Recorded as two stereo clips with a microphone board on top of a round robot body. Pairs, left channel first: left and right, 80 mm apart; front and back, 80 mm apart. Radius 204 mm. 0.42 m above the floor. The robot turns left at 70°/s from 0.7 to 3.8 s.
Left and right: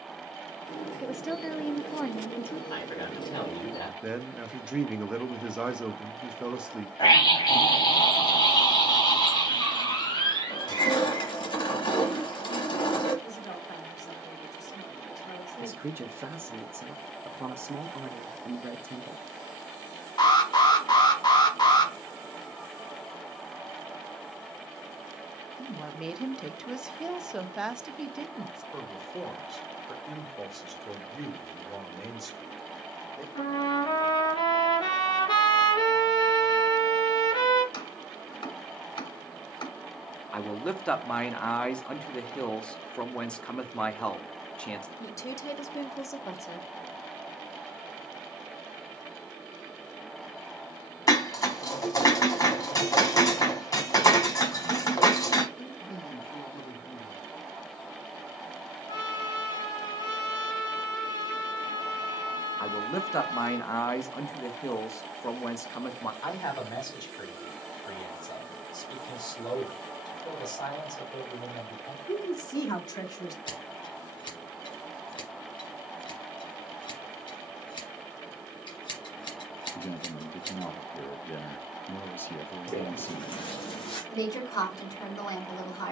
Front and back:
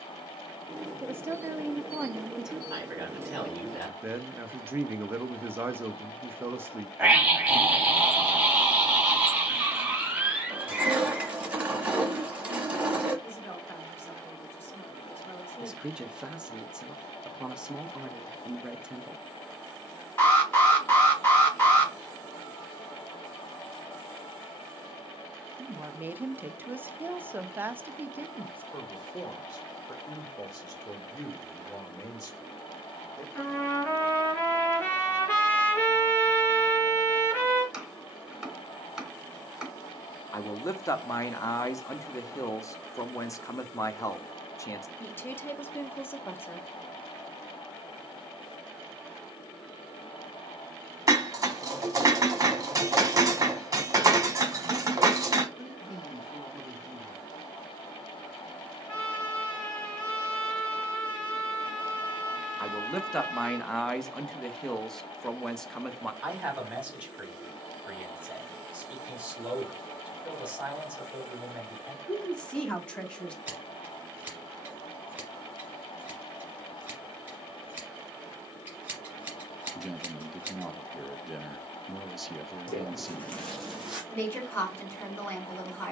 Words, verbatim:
It was still early in the morning, and two I forgot to tell you that. Then, after dreaming a little with his eyes open, he fell asleep. Isabel found herself unable to sleep because her asleep. This creature fastened itself upon a small artery in the right temple. What made him take to his heels so fast if he didn't? Her reforms, her impulses toward beauty and the wrong mainstream. I will lift up mine eyes unto the hills, from whence cometh my help. Chant. Heat two tablespoonfuls of butter. I will lift up mine eyes unto the hills, from whence cometh my... I have a message for you, Brienne, speaking slowly. Feel the silence of the room and the end. You can see how treacherous... Gentlemen did not appear at dinner, nor was he ever again seen. The major coughed and turned the lamp a little higher.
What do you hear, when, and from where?
1.0 s a woman speaking: 155° right, 0.9 m; by 2.6 s 95° left, 0.9 m
2.7 s a man speaking: 145° left, 3 m; by 3.9 s 70° left, 3 m
4.0 s a man speaking: 155° right, 0.8 m
7.0 s a scream: 100° left, 2.5 m
10.5 s crushing: 105° left, 1.3 m
13.2 s a woman speaking: 60° left, 2.5 m
15.6 s a man speaking: 110° right, 0.8 m
20.2 s an alarm: 65° left, 2.5 m
25.6 s a woman speaking: 160° right, 0.7 m
28.7 s a man speaking: 5° left, 1.2 m
33.4 s a trumpet: 65° left, 3 m
37.7 s chopping: 95° left, 3.5 m
40.3 s a man speaking: 20° left, 1.0 m
45.0 s a woman speaking: 55° left, 0.9 m
51.1 s dishes clattering: 130° left, 1.4 m
55.6 s a man speaking: 95° left, 1.8 m
58.9 s a trumpet: 75° left, 2.5 m
62.6 s a man speaking: 80° left, 0.9 m
66.2 s a man speaking: 105° left, 2.5 m
72.1 s a woman speaking: 75° left, 1.6 m
73.5 s scissors: 110° left, 1.4 m
79.8 s a man speaking: 95° left, 0.8 m
82.7 s footsteps: 25° left, 0.8 m; by 84.0 s 95° left, 1.5 m
84.1 s a woman speaking: 65° left, 2.5 m